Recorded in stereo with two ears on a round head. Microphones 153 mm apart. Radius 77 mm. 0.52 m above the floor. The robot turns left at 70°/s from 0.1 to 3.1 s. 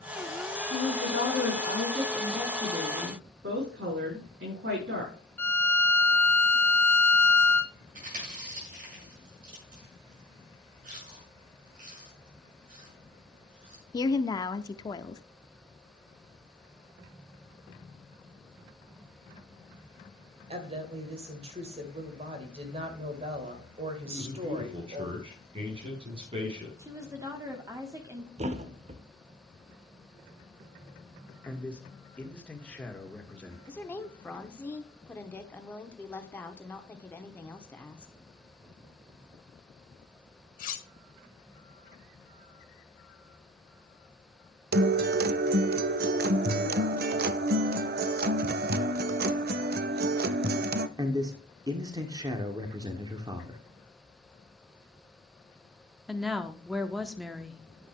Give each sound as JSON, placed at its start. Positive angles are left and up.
{"t": 0.6, "sound": "a woman speaking", "azimuth_deg": 110, "distance_m": 4.5}
{"t": 5.4, "sound": "a violin", "side_deg": 10, "distance_m": 0.8}
{"t": 8.0, "sound": "chewing", "side_deg": -50, "distance_m": 7.0}
{"t": 13.9, "sound": "a woman speaking", "side_deg": 20, "distance_m": 0.6}
{"t": 20.5, "sound": "a woman speaking", "side_deg": -35, "distance_m": 2.0}
{"t": 24.1, "sound": "a man speaking", "side_deg": -30, "distance_m": 4.5}
{"t": 26.8, "sound": "a woman speaking", "side_deg": -20, "distance_m": 1.3}
{"t": 28.4, "sound": "a thud", "side_deg": -40, "distance_m": 0.8}
{"t": 31.4, "sound": "a man speaking", "side_deg": 5, "distance_m": 1.6}
{"t": 33.7, "sound": "a woman speaking", "side_deg": 10, "distance_m": 1.2}
{"t": 40.6, "sound": "cutlery clinking", "side_deg": 45, "distance_m": 1.1}
{"t": 44.7, "sound": "a guitar", "side_deg": -55, "distance_m": 0.5}
{"t": 51.0, "sound": "a man speaking", "side_deg": -25, "distance_m": 1.2}
{"t": 56.1, "sound": "a woman speaking", "side_deg": -5, "distance_m": 0.9}